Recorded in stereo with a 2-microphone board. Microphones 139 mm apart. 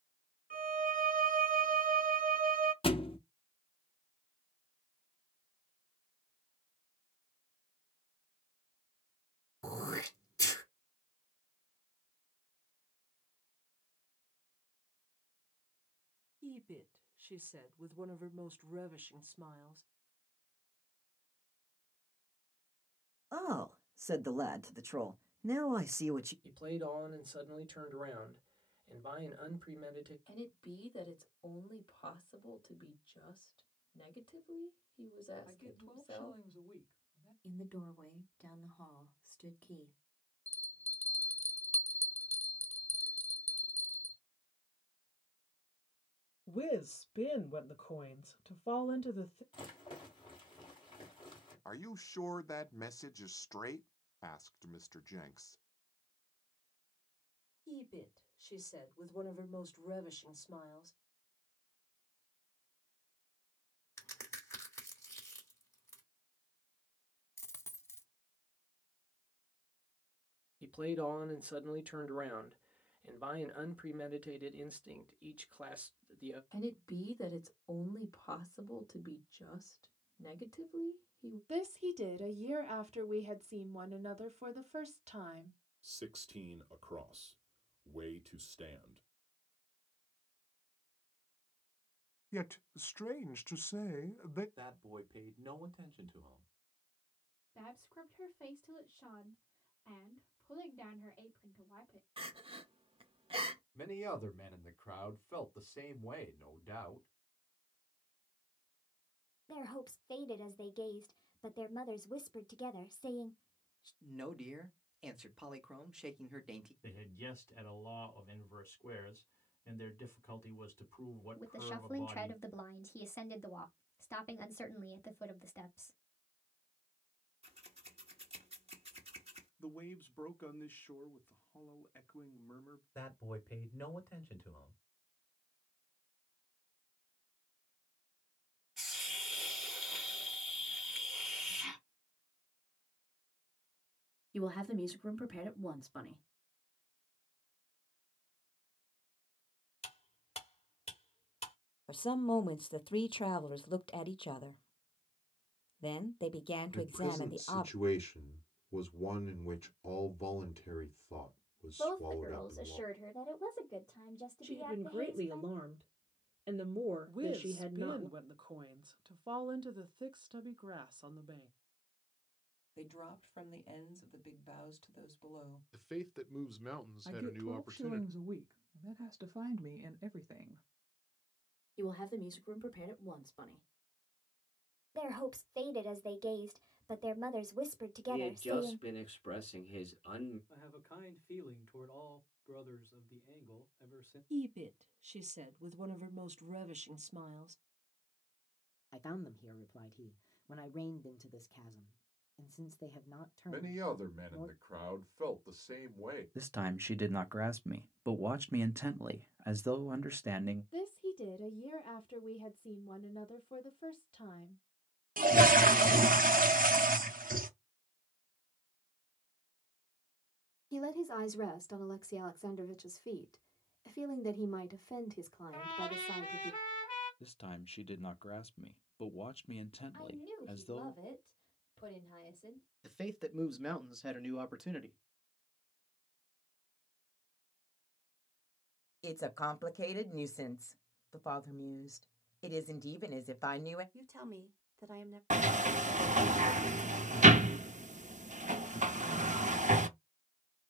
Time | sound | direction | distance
0.5 | a violin | 85° right | 0.9 m
2.8 | a thud | 40° left (ahead or behind) | 0.6 m
9.6 | throat clearing | 25° left (ahead or behind) | 1.7 m
16.4 | a woman speaking | 10° right (ahead or behind) | 0.8 m
23.3 | a man speaking | 20° right (ahead or behind) | 0.7 m
26.4 | a man speaking | 35° right (ahead or behind) | 1.6 m
30.3 | a woman speaking | 35° left (ahead or behind) | 2 m
35.5 | a woman speaking | 40° left (ahead or behind) | 2.5 m
37.4 | a woman speaking | 15° left (ahead or behind) | 2.5 m
40.5 | a bell | 50° left (ahead or behind) | 0.6 m
46.5 | a woman speaking | 45° left (ahead or behind) | 0.7 m
49.5 | a rattle | 35° left (ahead or behind) | 2.5 m
51.6 | a man speaking | 25° left (ahead or behind) | 0.5 m
57.7 | a woman speaking | 25° left (ahead or behind) | 2.5 m
64.0 | a crack | 20° left (ahead or behind) | 2.5 m
67.4 | a dropped coin | 20° left (ahead or behind) | 0.7 m
70.6 | a man speaking | 10° right (ahead or behind) | 1.1 m
76.5 | a woman speaking | 25° left (ahead or behind) | 1.3 m
81.5 | a woman speaking | 50° right (ahead or behind) | 1.5 m
85.8 | a man speaking | 50° right (ahead or behind) | 1.4 m
92.3 | a man speaking | 15° left (ahead or behind) | 0.5 m
94.6 | a man speaking | 35° right (ahead or behind) | 1.4 m
97.5 | a woman speaking | 15° left (ahead or behind) | 1.9 m
102.2 | crying | 40° right (ahead or behind) | 0.8 m
103.8 | a man speaking | 15° left (ahead or behind) | 2.5 m
109.5 | a woman speaking | 30° left (ahead or behind) | 1.1 m
114.0 | a man speaking | 5° right (ahead or behind) | 1.2 m
116.8 | a man speaking | 15° left (ahead or behind) | 2.5 m
121.4 | a woman speaking | 20° left (ahead or behind) | 1.2 m
127.4 | scissors | 45° right (ahead or behind) | 1.5 m
129.6 | a man speaking | 15° left (ahead or behind) | 1.1 m
132.9 | a man speaking | 15° left (ahead or behind) | 3 m
138.8 | a hiss | centre (ahead or behind) | 1.7 m
144.3 | a woman speaking | 5° left (ahead or behind) | 2 m
149.8 | cutlery clinking | 45° left (ahead or behind) | 1.2 m
151.9 | a woman speaking | 40° left (ahead or behind) | 0.6 m
156.7 | a man speaking | 45° left (ahead or behind) | 2.5 m
161.8 | a woman speaking | 25° left (ahead or behind) | 1.9 m
164.4 | a woman speaking | 45° right (ahead or behind) | 1.4 m
167.1 | a woman speaking | 35° right (ahead or behind) | 0.7 m
172.8 | a woman speaking | 45° left (ahead or behind) | 1.7 m
175.7 | a man speaking | centre (ahead or behind) | 0.6 m
177.1 | a woman speaking | 25° right (ahead or behind) | 0.8 m
181.8 | a woman speaking | 30° left (ahead or behind) | 2 m
184.9 | a woman speaking | 25° right (ahead or behind) | 1.5 m
188.1 | a man speaking | 45° left (ahead or behind) | 2.5 m
190.5 | a man speaking | 15° left (ahead or behind) | 1.8 m
194.3 | a woman speaking | 55° right (ahead or behind) | 0.8 m
198.9 | a man speaking | 25° left (ahead or behind) | 0.6 m
203.5 | a man speaking | 25° right (ahead or behind) | 1.5 m
206.3 | a man speaking | 15° right (ahead or behind) | 0.6 m
210.7 | a woman speaking | 40° left (ahead or behind) | 0.8 m
215.2 | a toilet flushing | 85° right | 0.7 m
220.7 | a woman speaking | 25° left (ahead or behind) | 1.6 m
225.5 | a trumpet | 40° left (ahead or behind) | 2.5 m
227.2 | a man speaking | 45° left (ahead or behind) | 0.5 m
229.9 | a woman speaking | 35° left (ahead or behind) | 2.5 m
232.8 | a man speaking | 5° right (ahead or behind) | 0.9 m
239.0 | a woman speaking | 25° left (ahead or behind) | 0.7 m
243.9 | a woman speaking | 20° right (ahead or behind) | 1.1 m
245.3 | a sliding door | 65° right (ahead or behind) | 0.6 m